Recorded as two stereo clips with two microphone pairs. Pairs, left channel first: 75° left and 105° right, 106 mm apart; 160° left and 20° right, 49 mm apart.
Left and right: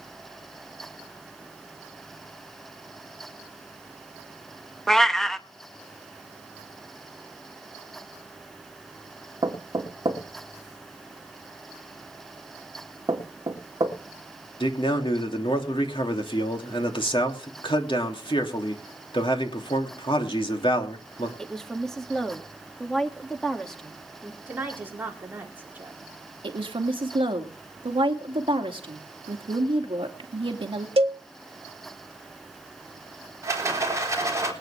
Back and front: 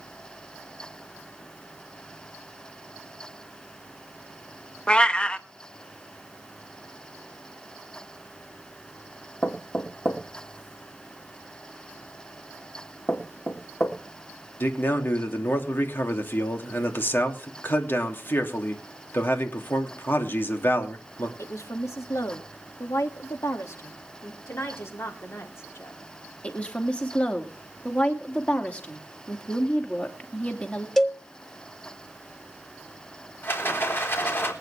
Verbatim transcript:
Dick now knew that the North would recover the field, and that the South cut down fearfully, though having performed prodigies of valor. It was from Missus Lowe, the wife of the barrister. Tonight is not the night, Sir John. It was from Missus Lowe, the wife of the barrister, with whom he had worked when he had been a...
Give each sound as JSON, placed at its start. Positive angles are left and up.
{"t": 4.9, "sound": "a cat meowing", "azimuth_deg": 155, "distance_m": 0.9}
{"t": 9.4, "sound": "knocking", "azimuth_deg": -155, "distance_m": 3.5}
{"t": 14.6, "sound": "a man speaking", "azimuth_deg": 115, "distance_m": 3.0}
{"t": 21.4, "sound": "a woman speaking", "azimuth_deg": 160, "distance_m": 2.5}
{"t": 24.5, "sound": "a woman speaking", "azimuth_deg": -175, "distance_m": 4.5}
{"t": 26.4, "sound": "a woman speaking", "azimuth_deg": -140, "distance_m": 2.5}
{"t": 31.0, "sound": "a cowbell", "azimuth_deg": -120, "distance_m": 1.6}
{"t": 33.4, "sound": "a rattle", "azimuth_deg": -165, "distance_m": 4.0}